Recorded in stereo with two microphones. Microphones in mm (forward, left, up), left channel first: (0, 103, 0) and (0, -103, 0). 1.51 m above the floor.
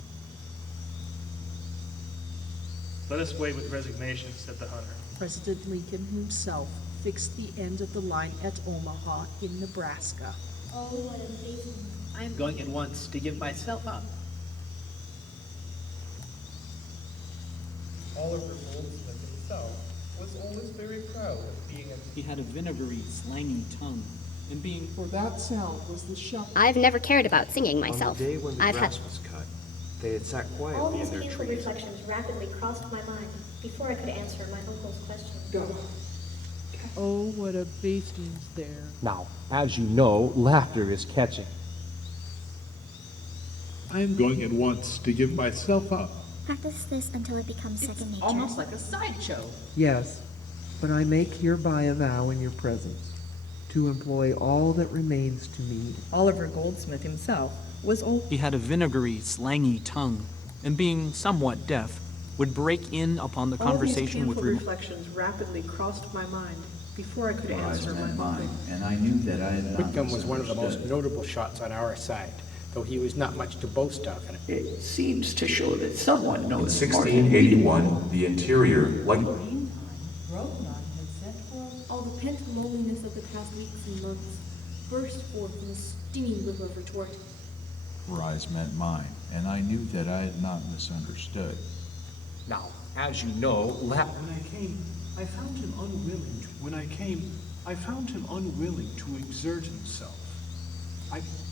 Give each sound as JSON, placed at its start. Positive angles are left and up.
{"t": 3.1, "sound": "a man speaking", "side_deg": -5, "distance_m": 4.0}
{"t": 5.2, "sound": "a woman speaking", "side_deg": -75, "distance_m": 1.3}
{"t": 10.7, "sound": "a woman speaking", "side_deg": 25, "distance_m": 10.0}
{"t": 12.1, "sound": "a man speaking", "side_deg": 5, "distance_m": 3.0}
{"t": 18.1, "sound": "a woman speaking", "side_deg": 40, "distance_m": 6.0}
{"t": 22.1, "sound": "a man speaking", "side_deg": 35, "distance_m": 2.5}
{"t": 25.0, "sound": "a woman speaking", "side_deg": -35, "distance_m": 3.0}
{"t": 26.6, "sound": "a woman speaking", "side_deg": 45, "distance_m": 0.7}
{"t": 27.9, "sound": "a man speaking", "side_deg": -5, "distance_m": 3.5}
{"t": 30.7, "sound": "a woman speaking", "side_deg": -35, "distance_m": 6.5}
{"t": 35.5, "sound": "a woman speaking", "side_deg": -55, "distance_m": 5.5}
{"t": 37.0, "sound": "a woman speaking", "side_deg": -5, "distance_m": 0.8}
{"t": 39.0, "sound": "a man speaking", "side_deg": -25, "distance_m": 0.6}
{"t": 43.9, "sound": "a man speaking", "side_deg": 40, "distance_m": 1.6}
{"t": 46.5, "sound": "a woman speaking", "side_deg": -75, "distance_m": 0.8}
{"t": 47.8, "sound": "a woman speaking", "side_deg": -75, "distance_m": 4.5}
{"t": 49.8, "sound": "a woman speaking", "side_deg": 65, "distance_m": 0.7}
{"t": 56.1, "sound": "a woman speaking", "side_deg": 60, "distance_m": 1.2}
{"t": 58.3, "sound": "a man speaking", "side_deg": 0, "distance_m": 0.5}
{"t": 63.6, "sound": "a woman speaking", "side_deg": -80, "distance_m": 3.0}
{"t": 67.5, "sound": "a man speaking", "side_deg": -50, "distance_m": 4.0}
{"t": 69.8, "sound": "a man speaking", "side_deg": -5, "distance_m": 2.0}
{"t": 74.5, "sound": "a man speaking", "side_deg": -50, "distance_m": 4.5}
{"t": 76.6, "sound": "a man speaking", "side_deg": -60, "distance_m": 6.0}
{"t": 79.4, "sound": "a woman speaking", "side_deg": 0, "distance_m": 9.5}
{"t": 81.9, "sound": "a woman speaking", "side_deg": -80, "distance_m": 4.0}
{"t": 88.1, "sound": "a man speaking", "side_deg": 30, "distance_m": 1.4}
{"t": 92.5, "sound": "a man speaking", "side_deg": 70, "distance_m": 2.0}
{"t": 94.1, "sound": "a man speaking", "side_deg": -65, "distance_m": 6.0}
{"t": 96.6, "sound": "a man speaking", "side_deg": 5, "distance_m": 3.5}